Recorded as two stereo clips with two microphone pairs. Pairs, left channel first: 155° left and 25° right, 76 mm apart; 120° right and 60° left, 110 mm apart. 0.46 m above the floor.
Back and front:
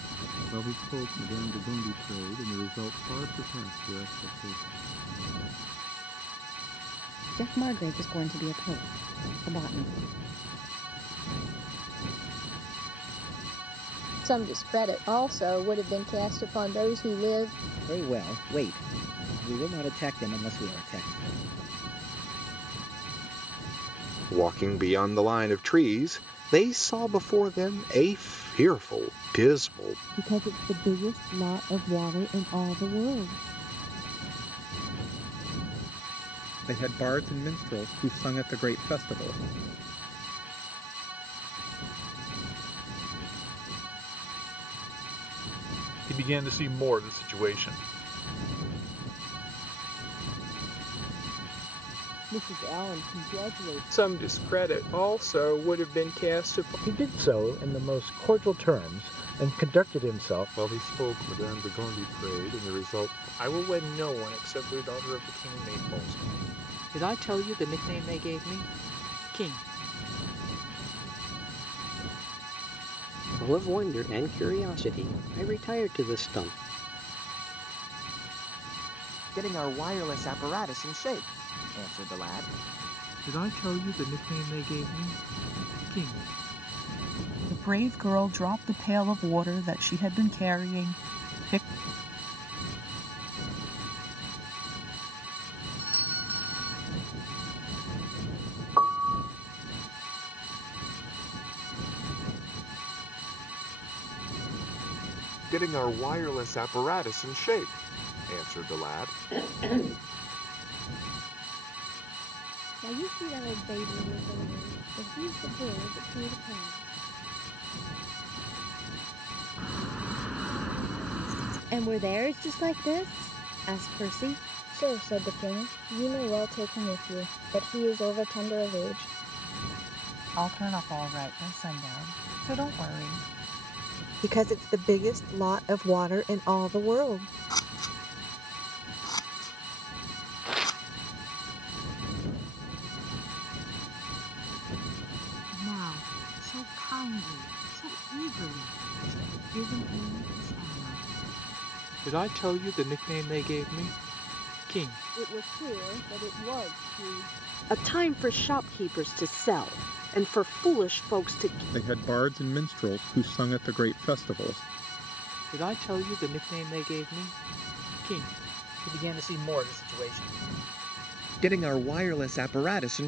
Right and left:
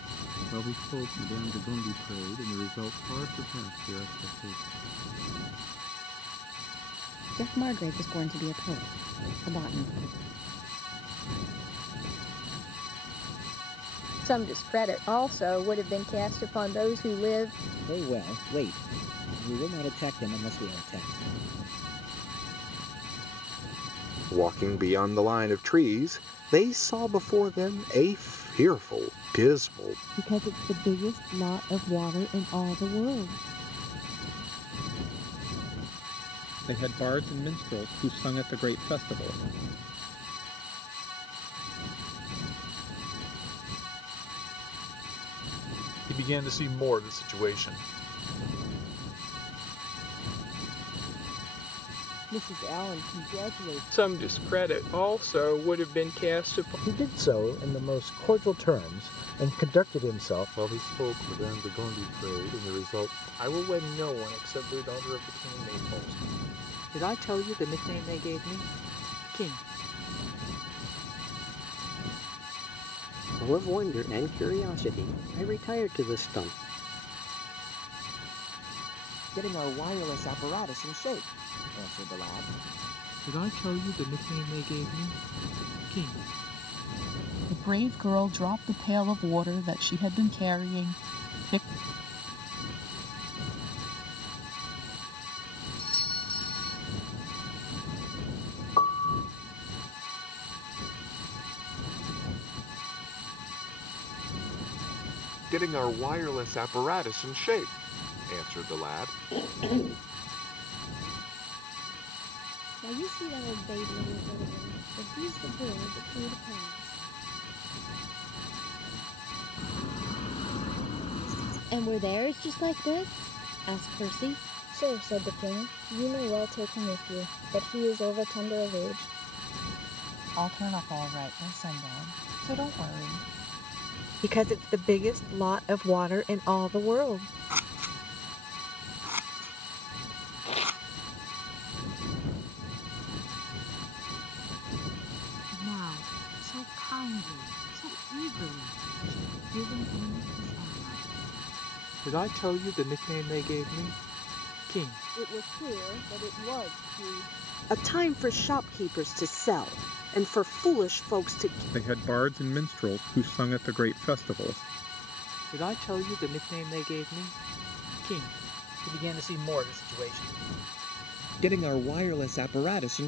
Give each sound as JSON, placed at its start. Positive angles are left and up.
{"t": 0.5, "sound": "a man speaking", "azimuth_deg": -55}
{"t": 7.4, "sound": "a woman speaking", "azimuth_deg": -175}
{"t": 14.2, "sound": "a woman speaking", "azimuth_deg": -40}
{"t": 17.9, "sound": "a man speaking", "azimuth_deg": -125}
{"t": 24.3, "sound": "a man speaking", "azimuth_deg": 60}
{"t": 30.2, "sound": "a woman speaking", "azimuth_deg": -50}
{"t": 36.7, "sound": "a man speaking", "azimuth_deg": -160}
{"t": 46.1, "sound": "a man speaking", "azimuth_deg": -80}
{"t": 52.3, "sound": "a woman speaking", "azimuth_deg": -50}
{"t": 53.9, "sound": "a woman speaking", "azimuth_deg": 175}
{"t": 56.9, "sound": "a man speaking", "azimuth_deg": -85}
{"t": 60.6, "sound": "a man speaking", "azimuth_deg": 60}
{"t": 63.4, "sound": "a man speaking", "azimuth_deg": 60}
{"t": 66.9, "sound": "a woman speaking", "azimuth_deg": -95}
{"t": 73.4, "sound": "a man speaking", "azimuth_deg": -140}
{"t": 79.3, "sound": "a man speaking", "azimuth_deg": -115}
{"t": 83.3, "sound": "a woman speaking", "azimuth_deg": -150}
{"t": 87.5, "sound": "a woman speaking", "azimuth_deg": 25}
{"t": 95.8, "sound": "a doorbell", "azimuth_deg": -90}
{"t": 98.8, "sound": "a piano", "azimuth_deg": -90}
{"t": 105.5, "sound": "a man speaking", "azimuth_deg": 130}
{"t": 109.3, "sound": "a cough", "azimuth_deg": -140}
{"t": 112.8, "sound": "a woman speaking", "azimuth_deg": -140}
{"t": 119.6, "sound": "a bird", "azimuth_deg": -110}
{"t": 121.7, "sound": "a woman speaking", "azimuth_deg": -80}
{"t": 124.7, "sound": "a woman speaking", "azimuth_deg": 85}
{"t": 130.4, "sound": "a woman speaking", "azimuth_deg": 35}
{"t": 134.2, "sound": "a woman speaking", "azimuth_deg": -15}
{"t": 137.5, "sound": "scissors", "azimuth_deg": 130}
{"t": 140.4, "sound": "tearing paper", "azimuth_deg": -110}
{"t": 145.5, "sound": "a woman speaking", "azimuth_deg": 10}
{"t": 152.1, "sound": "a woman speaking", "azimuth_deg": -100}
{"t": 155.2, "sound": "a woman speaking", "azimuth_deg": -60}
{"t": 157.7, "sound": "a woman speaking", "azimuth_deg": -160}
{"t": 161.7, "sound": "a man speaking", "azimuth_deg": 175}
{"t": 165.5, "sound": "a woman speaking", "azimuth_deg": -70}
{"t": 168.9, "sound": "a man speaking", "azimuth_deg": 10}
{"t": 171.4, "sound": "a man speaking", "azimuth_deg": -125}